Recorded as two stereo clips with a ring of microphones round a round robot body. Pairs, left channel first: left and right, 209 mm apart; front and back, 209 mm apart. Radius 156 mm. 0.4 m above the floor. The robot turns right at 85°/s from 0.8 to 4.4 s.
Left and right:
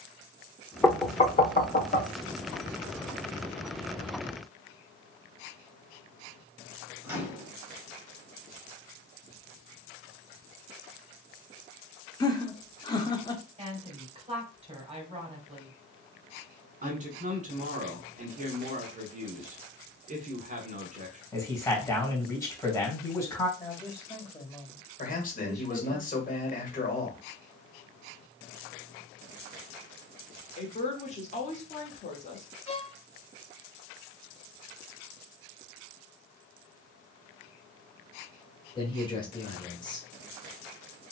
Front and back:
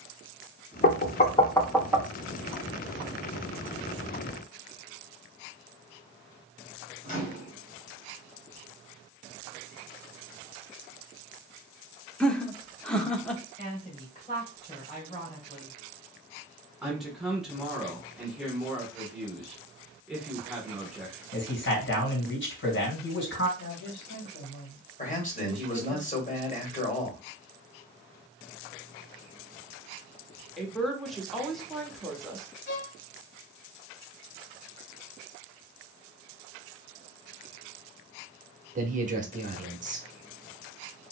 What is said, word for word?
Anthony clapped her ironically. I'm to come tomorrow and hear more of her views, if you have no objection. As he sat down and reached for them, he was caught. Perhaps then he was not so bad after all. A bird which is always flying towards us. Then he addressed the audience.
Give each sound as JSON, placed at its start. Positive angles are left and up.
{"t": 0.8, "sound": "knocking", "azimuth_deg": 10, "distance_m": 0.9}
{"t": 7.0, "sound": "a microwave", "azimuth_deg": -15, "distance_m": 1.3}
{"t": 12.2, "sound": "laughter", "azimuth_deg": 75, "distance_m": 0.8}
{"t": 13.6, "sound": "a woman speaking", "azimuth_deg": -40, "distance_m": 1.8}
{"t": 16.8, "sound": "a man speaking", "azimuth_deg": -95, "distance_m": 1.2}
{"t": 21.3, "sound": "a man speaking", "azimuth_deg": 15, "distance_m": 2.5}
{"t": 23.6, "sound": "a man speaking", "azimuth_deg": 15, "distance_m": 2.5}
{"t": 25.0, "sound": "a man speaking", "azimuth_deg": 45, "distance_m": 2.0}
{"t": 30.6, "sound": "a woman speaking", "azimuth_deg": 90, "distance_m": 1.1}
{"t": 32.7, "sound": "a violin", "azimuth_deg": 30, "distance_m": 0.8}
{"t": 38.8, "sound": "a man speaking", "azimuth_deg": 150, "distance_m": 1.0}